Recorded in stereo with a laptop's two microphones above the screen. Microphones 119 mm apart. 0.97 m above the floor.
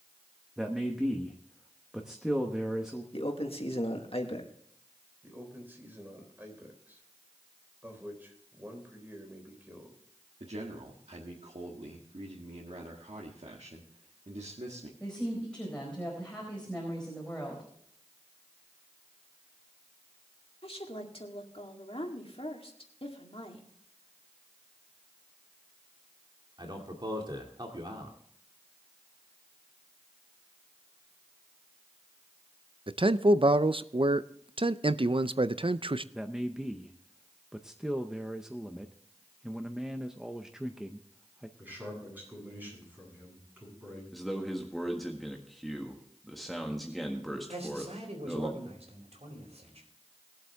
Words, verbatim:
That may be, but still there is a... The open season on ibex. The open season on ibex, of which one per year may be killed. The general eyed me coldly, greeted me in rather haughty fashion, and dismissed me. They seem each of them to have the happiest memories in the world. I should like to look all around me first, if I might. I don't propose to help you out. The ten full bottles were ten empty ones by the time Trish... That may be, but still there is a limit, and when a man is always drinking, I... A sharp exclamation from him took Bright. As though his words had been a cue, the sounds again burst forth. Society was no organized in the twentieth century.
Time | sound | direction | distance
0.6 | a man speaking | 5° right (ahead or behind) | 0.9 m
3.1 | a man speaking | 55° left (ahead or behind) | 1.8 m
5.2 | a man speaking | 15° right (ahead or behind) | 4.5 m
10.4 | a man speaking | 70° right (ahead or behind) | 1.5 m
15.0 | a woman speaking | 10° left (ahead or behind) | 4.5 m
20.6 | a woman speaking | 55° left (ahead or behind) | 1.9 m
26.6 | a man speaking | 40° right (ahead or behind) | 2 m
32.9 | a man speaking | 50° right (ahead or behind) | 0.5 m
36.1 | a man speaking | 5° right (ahead or behind) | 0.6 m
41.6 | a man speaking | 15° right (ahead or behind) | 9.5 m
44.1 | a man speaking | centre (ahead or behind) | 1.7 m
47.5 | a man speaking | 65° right (ahead or behind) | 4.5 m